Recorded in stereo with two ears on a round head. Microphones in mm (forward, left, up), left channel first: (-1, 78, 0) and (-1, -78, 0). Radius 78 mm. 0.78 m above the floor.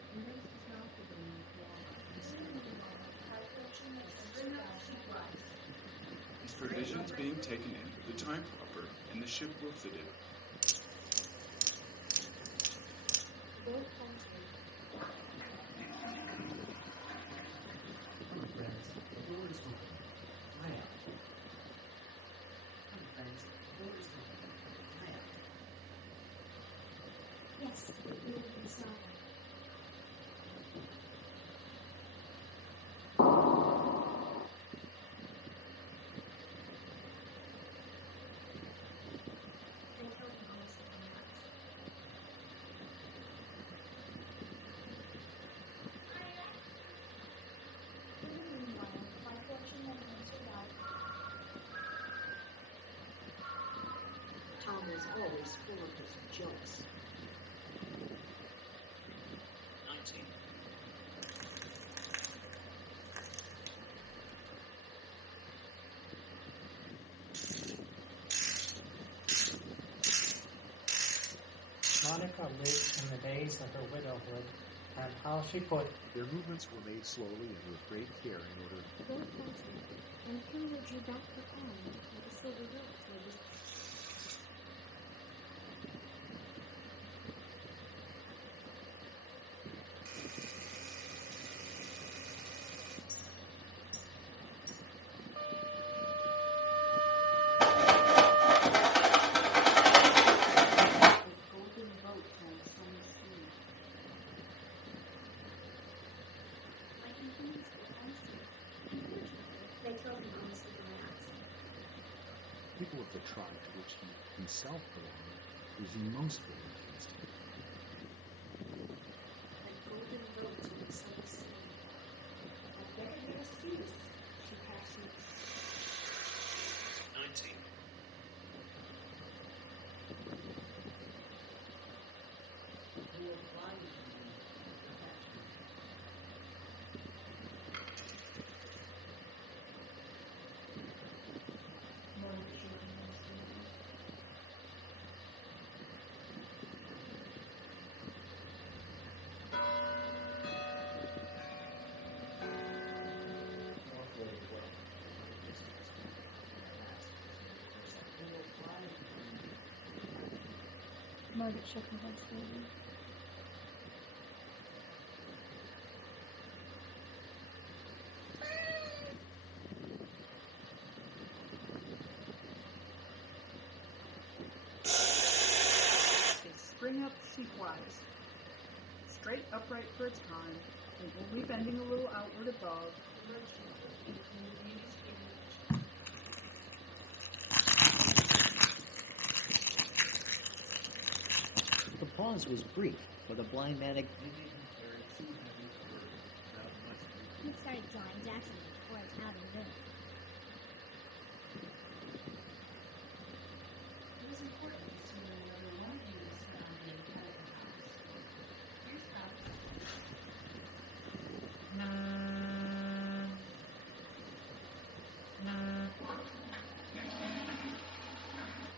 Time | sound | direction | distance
0.1 | a woman speaking | 20° right (ahead or behind) | 4.5 m
2.2 | a woman speaking | 70° right (ahead or behind) | 5 m
4.0 | a woman speaking | 65° right (ahead or behind) | 6.5 m
6.4 | a man speaking | 5° left (ahead or behind) | 1.2 m
10.6 | dripping | 50° right (ahead or behind) | 1.0 m
13.6 | a woman speaking | 60° right (ahead or behind) | 2 m
14.9 | a toilet flushing | 30° left (ahead or behind) | 8 m
18.3 | a man speaking | 70° right (ahead or behind) | 2.5 m
22.9 | a man speaking | 15° right (ahead or behind) | 7 m
27.6 | a woman speaking | 30° left (ahead or behind) | 5.5 m
33.2 | an explosion | 70° left (ahead or behind) | 0.6 m
40.0 | a woman speaking | 80° left | 3.5 m
46.1 | a child speaking | 40° right (ahead or behind) | 6.5 m
48.2 | a woman speaking | 30° left (ahead or behind) | 3 m
50.8 | a ringtone | 60° right (ahead or behind) | 3.5 m
54.6 | a woman speaking | 60° left (ahead or behind) | 2 m
59.8 | a man speaking | 30° left (ahead or behind) | 1.5 m
61.2 | crumpling | 15° right (ahead or behind) | 1.1 m
67.3 | a rattle | 50° right (ahead or behind) | 4.5 m
72.0 | a man speaking | 30° left (ahead or behind) | 1.8 m
76.1 | a man speaking | 20° left (ahead or behind) | 0.6 m
79.0 | a woman speaking | 40° left (ahead or behind) | 1.6 m
83.5 | tearing paper | 55° right (ahead or behind) | 1.7 m
90.0 | a buzzer | 60° right (ahead or behind) | 3 m
93.1 | a clink | 30° left (ahead or behind) | 1.7 m
95.4 | a flute | 30° right (ahead or behind) | 0.7 m
97.6 | a rattle | centre (ahead or behind) | 2.5 m
101.2 | a woman speaking | 30° left (ahead or behind) | 7.5 m
107.0 | a woman speaking | 65° left (ahead or behind) | 2 m
109.8 | a woman speaking | 55° right (ahead or behind) | 2.5 m
112.8 | a man speaking | 25° right (ahead or behind) | 0.6 m
119.6 | a woman speaking | 70° right (ahead or behind) | 2 m
122.8 | a woman speaking | 45° left (ahead or behind) | 5 m
125.2 | frying | 65° right (ahead or behind) | 1.7 m
127.1 | a man speaking | 45° right (ahead or behind) | 1.5 m
133.1 | a man speaking | 65° right (ahead or behind) | 3.5 m
137.7 | a dropped coin | 60° right (ahead or behind) | 2.5 m
142.2 | a woman speaking | 50° left (ahead or behind) | 5 m
148.7 | a bell | 70° left (ahead or behind) | 2.5 m
153.8 | a man speaking | 45° left (ahead or behind) | 5 m
158.2 | a man speaking | 5° right (ahead or behind) | 6 m
161.3 | a woman speaking | 30° left (ahead or behind) | 0.8 m
168.1 | a cat meowing | 25° right (ahead or behind) | 1.9 m
174.8 | boiling | 35° right (ahead or behind) | 1.3 m
176.4 | a woman speaking | 15° left (ahead or behind) | 1.5 m
183.2 | a woman speaking | 60° right (ahead or behind) | 4.5 m
185.7 | tape being pulled | 15° left (ahead or behind) | 0.8 m
191.9 | a man speaking | 45° left (ahead or behind) | 0.6 m
194.2 | a man speaking | 15° right (ahead or behind) | 7 m
197.4 | a woman speaking | 40° left (ahead or behind) | 0.5 m
204.2 | a woman speaking | 75° right (ahead or behind) | 6 m
209.4 | a phone buzzing | 65° left (ahead or behind) | 3.5 m
216.0 | a toilet flushing | 10° left (ahead or behind) | 4.5 m